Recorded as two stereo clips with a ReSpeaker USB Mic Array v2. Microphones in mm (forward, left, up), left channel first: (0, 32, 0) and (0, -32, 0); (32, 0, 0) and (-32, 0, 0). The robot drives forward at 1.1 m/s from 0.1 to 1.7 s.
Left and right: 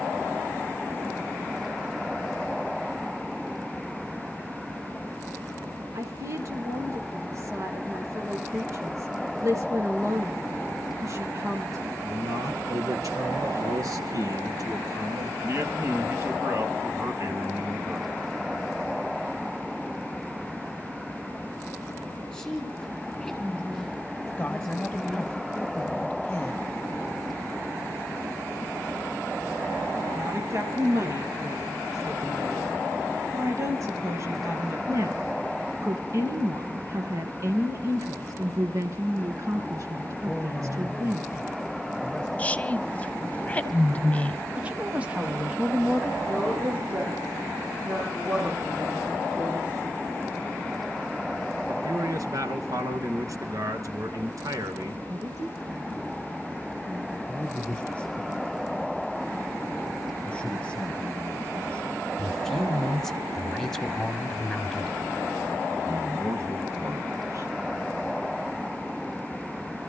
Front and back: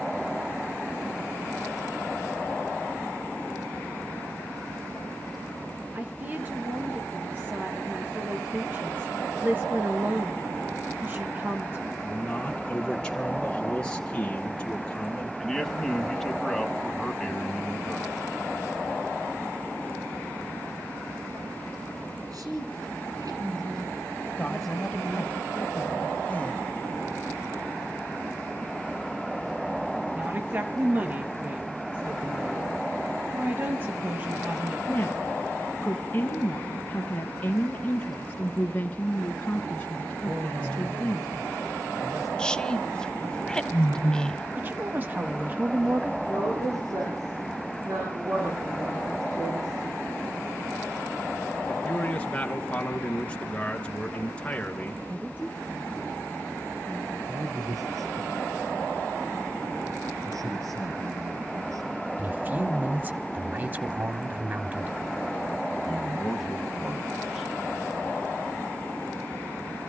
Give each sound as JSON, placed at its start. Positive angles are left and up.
{"t": 5.9, "sound": "a woman speaking", "azimuth_deg": -125, "distance_m": 3.5}
{"t": 12.0, "sound": "a man speaking", "azimuth_deg": -75, "distance_m": 4.0}
{"t": 15.4, "sound": "a man speaking", "azimuth_deg": -80, "distance_m": 2.0}
{"t": 22.3, "sound": "a woman speaking", "azimuth_deg": 175, "distance_m": 5.5}
{"t": 24.3, "sound": "a woman speaking", "azimuth_deg": 35, "distance_m": 1.4}
{"t": 30.1, "sound": "a woman speaking", "azimuth_deg": -125, "distance_m": 4.0}
{"t": 34.9, "sound": "a woman speaking", "azimuth_deg": -70, "distance_m": 3.5}
{"t": 40.3, "sound": "a man speaking", "azimuth_deg": 175, "distance_m": 3.5}
{"t": 42.4, "sound": "a woman speaking", "azimuth_deg": 60, "distance_m": 1.0}
{"t": 44.6, "sound": "a woman speaking", "azimuth_deg": -145, "distance_m": 1.2}
{"t": 46.2, "sound": "a woman speaking", "azimuth_deg": -160, "distance_m": 9.0}
{"t": 51.7, "sound": "a man speaking", "azimuth_deg": -70, "distance_m": 3.5}
{"t": 55.1, "sound": "a woman speaking", "azimuth_deg": -115, "distance_m": 3.5}
{"t": 57.3, "sound": "a man speaking", "azimuth_deg": 165, "distance_m": 4.0}
{"t": 62.2, "sound": "a man speaking", "azimuth_deg": 165, "distance_m": 1.2}
{"t": 65.8, "sound": "a man speaking", "azimuth_deg": -95, "distance_m": 1.8}